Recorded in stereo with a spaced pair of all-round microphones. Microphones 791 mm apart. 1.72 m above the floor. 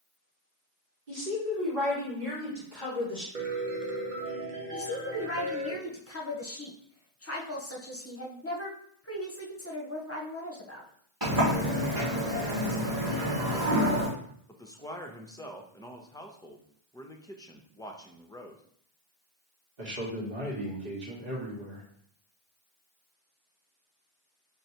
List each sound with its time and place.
1.1 s a woman speaking: 80° right, 2 m
3.4 s a piano: 70° right (ahead or behind), 1.1 m
4.7 s a woman speaking: 20° left (ahead or behind), 0.8 m
11.2 s a sliding door: 25° right (ahead or behind), 2.5 m
14.5 s a man speaking: 5° left (ahead or behind), 0.5 m
19.8 s a man speaking: 60° right (ahead or behind), 1.6 m